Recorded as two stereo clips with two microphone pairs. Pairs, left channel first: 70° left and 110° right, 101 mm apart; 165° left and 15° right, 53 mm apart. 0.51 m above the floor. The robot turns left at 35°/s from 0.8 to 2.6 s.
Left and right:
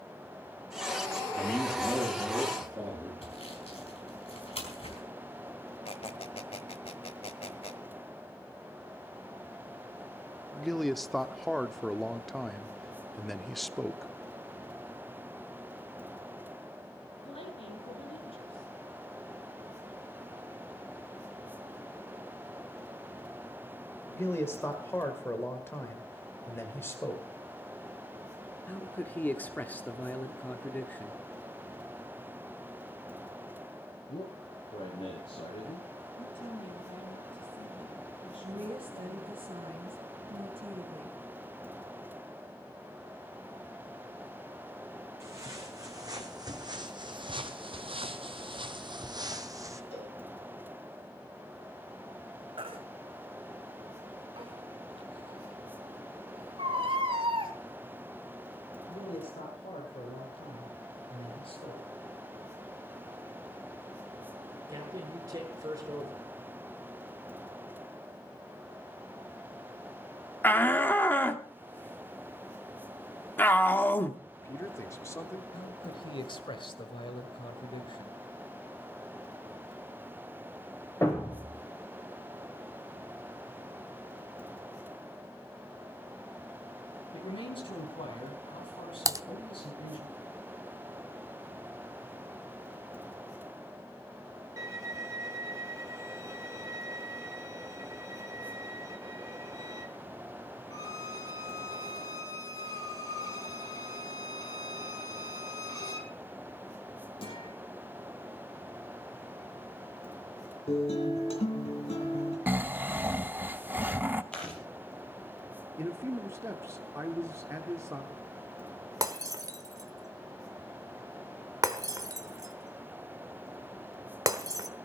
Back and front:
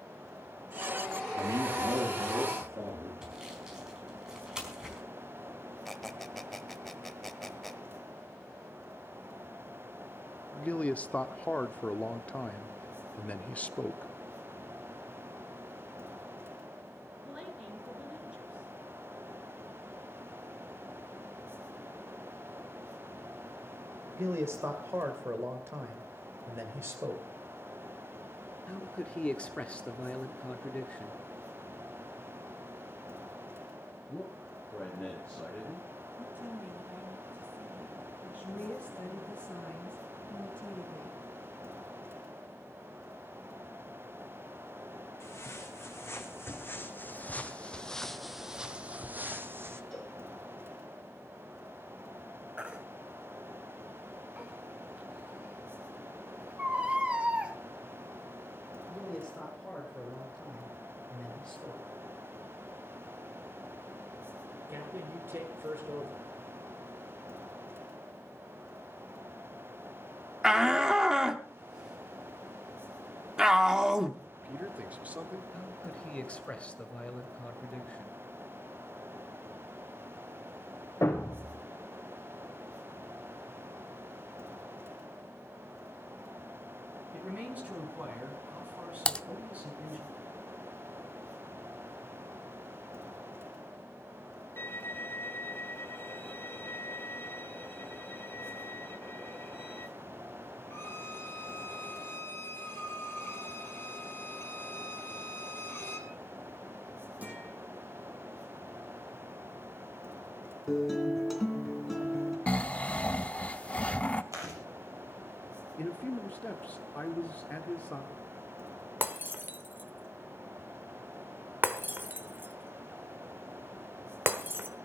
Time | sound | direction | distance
1.3 | a man speaking | 10° left | 10 m
3.2 | sawing | 65° left | 4.5 m
5.8 | a squeak | 80° left | 1.1 m
10.5 | a man speaking | 165° left | 0.7 m
17.2 | a woman speaking | 55° left | 6.5 m
24.1 | a man speaking | 10° left | 2 m
28.7 | a man speaking | 130° left | 1.0 m
34.1 | a man speaking | 85° left | 5.5 m
36.2 | a woman speaking | 45° left | 9.5 m
38.4 | a woman speaking | 130° right | 2.5 m
45.2 | footsteps | 165° right | 2 m
49.9 | a cowbell | 80° left | 3 m
52.6 | a baby crying | 80° right | 1.8 m
58.8 | a man speaking | 90° left | 6.5 m
64.7 | a man speaking | 50° right | 6.5 m
70.4 | a shout | 40° left | 1.1 m
74.2 | a man speaking | 25° left | 1.0 m
75.5 | a man speaking | 100° left | 1.8 m
81.0 | a thud | 135° left | 3 m
87.1 | a man speaking | 45° left | 5.5 m
89.0 | typing on a keyboard | 130° right | 0.5 m
94.6 | a violin | 160° right | 1.8 m
100.7 | a violin | 125° left | 3 m
107.2 | a guitar | 45° left | 8.5 m
110.7 | a guitar | 75° left | 3 m
112.5 | snoring | 155° right | 0.6 m
114.3 | chewing | 10° right | 5.5 m
115.8 | a man speaking | 155° right | 0.9 m
119.0 | breaking glass | 60° right | 1.1 m